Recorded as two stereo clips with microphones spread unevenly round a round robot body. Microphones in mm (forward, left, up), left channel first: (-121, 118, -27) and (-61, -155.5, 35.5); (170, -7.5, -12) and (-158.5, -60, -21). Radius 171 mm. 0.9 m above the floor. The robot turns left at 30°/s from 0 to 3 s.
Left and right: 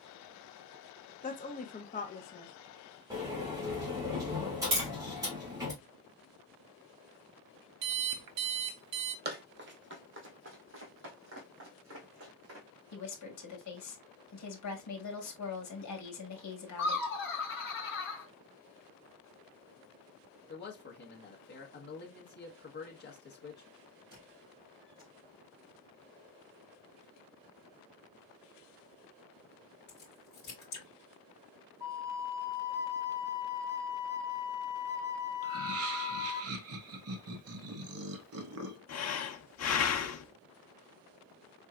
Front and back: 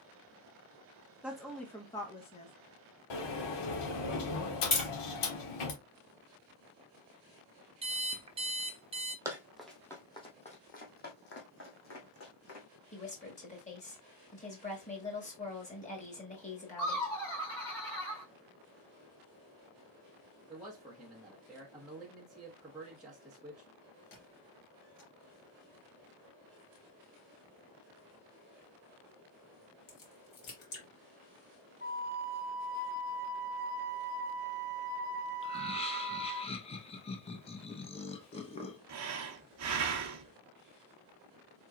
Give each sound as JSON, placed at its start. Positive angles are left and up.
{"t": 1.2, "sound": "a woman speaking", "azimuth_deg": 105, "distance_m": 0.8}
{"t": 3.1, "sound": "a sliding door", "azimuth_deg": 0, "distance_m": 1.3}
{"t": 4.7, "sound": "tapping", "azimuth_deg": -35, "distance_m": 3.0}
{"t": 7.8, "sound": "an alarm clock", "azimuth_deg": -95, "distance_m": 0.7}
{"t": 9.2, "sound": "running footsteps", "azimuth_deg": -90, "distance_m": 1.2}
{"t": 12.9, "sound": "a woman speaking", "azimuth_deg": 80, "distance_m": 1.6}
{"t": 16.8, "sound": "laughter", "azimuth_deg": 45, "distance_m": 2.0}
{"t": 20.5, "sound": "a man speaking", "azimuth_deg": 100, "distance_m": 0.9}
{"t": 24.1, "sound": "a squeak", "azimuth_deg": -5, "distance_m": 2.5}
{"t": 29.9, "sound": "a crack", "azimuth_deg": 45, "distance_m": 2.0}
{"t": 31.8, "sound": "a flute", "azimuth_deg": -170, "distance_m": 0.8}
{"t": 35.4, "sound": "laughter", "azimuth_deg": -55, "distance_m": 0.7}
{"t": 38.9, "sound": "breathing", "azimuth_deg": 140, "distance_m": 0.8}